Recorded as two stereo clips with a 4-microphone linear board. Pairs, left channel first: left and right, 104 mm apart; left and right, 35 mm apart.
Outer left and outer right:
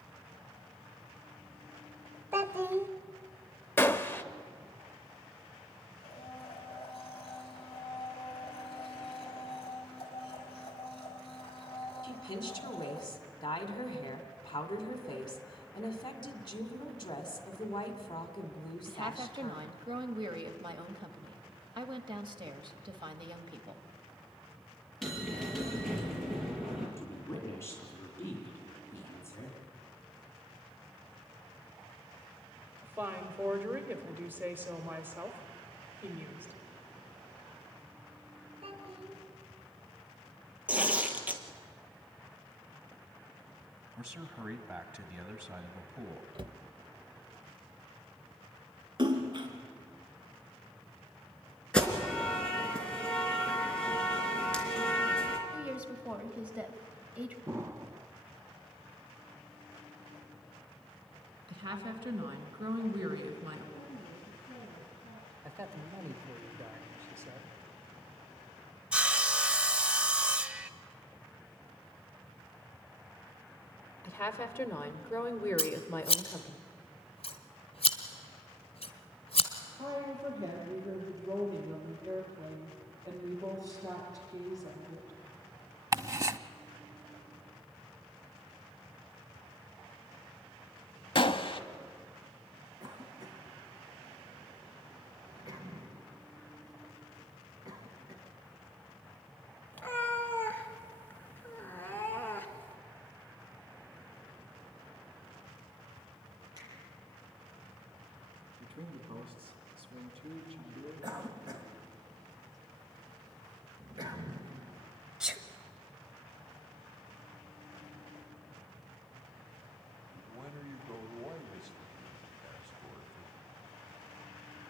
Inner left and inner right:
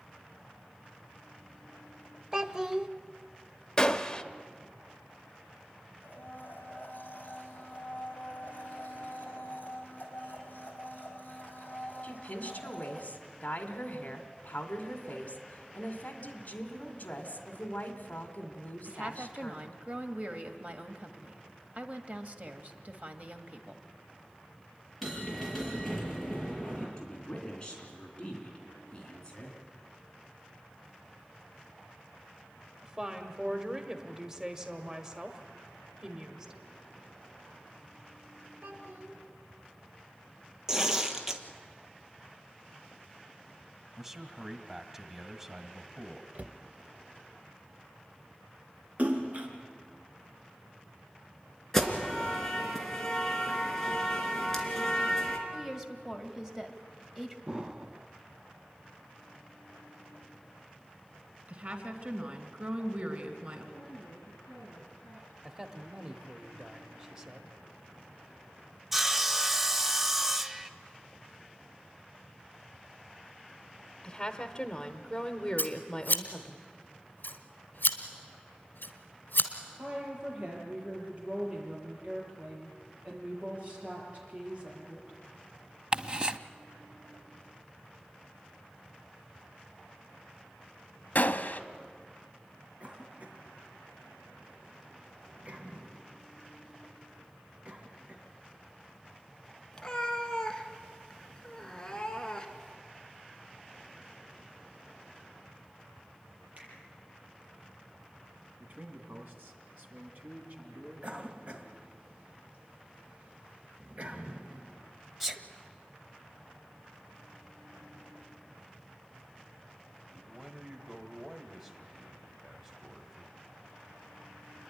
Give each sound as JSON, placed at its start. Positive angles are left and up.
{"t": 2.3, "sound": "a child speaking", "side_deg": -20, "distance_m": 0.7}
{"t": 3.8, "sound": "a gunshot", "side_deg": 20, "distance_m": 0.6}
{"t": 6.0, "sound": "a blender", "side_deg": 55, "distance_m": 3.5}
{"t": 12.0, "sound": "a woman speaking", "side_deg": 45, "distance_m": 2.0}
{"t": 18.9, "sound": "a woman speaking", "side_deg": -50, "distance_m": 1.6}
{"t": 25.0, "sound": "a bell", "side_deg": 0, "distance_m": 5.0}
{"t": 27.0, "sound": "a woman speaking", "side_deg": 25, "distance_m": 3.5}
{"t": 32.8, "sound": "a woman speaking", "side_deg": -20, "distance_m": 1.5}
{"t": 38.6, "sound": "a child speaking", "side_deg": -65, "distance_m": 2.0}
{"t": 40.7, "sound": "tearing paper", "side_deg": -15, "distance_m": 1.4}
{"t": 44.0, "sound": "a man speaking", "side_deg": -20, "distance_m": 1.4}
{"t": 46.4, "sound": "a cupboard door", "side_deg": -50, "distance_m": 0.6}
{"t": 49.0, "sound": "a splash", "side_deg": -50, "distance_m": 2.5}
{"t": 51.7, "sound": "an alarm", "side_deg": 10, "distance_m": 3.0}
{"t": 55.5, "sound": "a woman speaking", "side_deg": -15, "distance_m": 1.9}
{"t": 57.5, "sound": "an explosion", "side_deg": -30, "distance_m": 0.6}
{"t": 61.5, "sound": "a woman speaking", "side_deg": -50, "distance_m": 3.0}
{"t": 63.7, "sound": "a woman speaking", "side_deg": 60, "distance_m": 3.0}
{"t": 65.4, "sound": "a man speaking", "side_deg": -25, "distance_m": 1.3}
{"t": 68.9, "sound": "sawing", "side_deg": -10, "distance_m": 0.5}
{"t": 74.0, "sound": "a woman speaking", "side_deg": 20, "distance_m": 1.0}
{"t": 75.6, "sound": "scissors", "side_deg": 70, "distance_m": 1.4}
{"t": 79.8, "sound": "a woman speaking", "side_deg": -35, "distance_m": 6.5}
{"t": 85.9, "sound": "ticking", "side_deg": -30, "distance_m": 0.6}
{"t": 91.2, "sound": "a gunshot", "side_deg": 55, "distance_m": 0.6}
{"t": 92.8, "sound": "a cough", "side_deg": -40, "distance_m": 2.5}
{"t": 99.7, "sound": "a cat meowing", "side_deg": 20, "distance_m": 1.4}
{"t": 106.6, "sound": "a finger snap", "side_deg": -40, "distance_m": 7.5}
{"t": 108.6, "sound": "a man speaking", "side_deg": -65, "distance_m": 3.0}
{"t": 111.0, "sound": "a cough", "side_deg": -40, "distance_m": 2.5}
{"t": 115.2, "sound": "a sneeze", "side_deg": -5, "distance_m": 1.4}
{"t": 120.1, "sound": "a man speaking", "side_deg": -25, "distance_m": 1.6}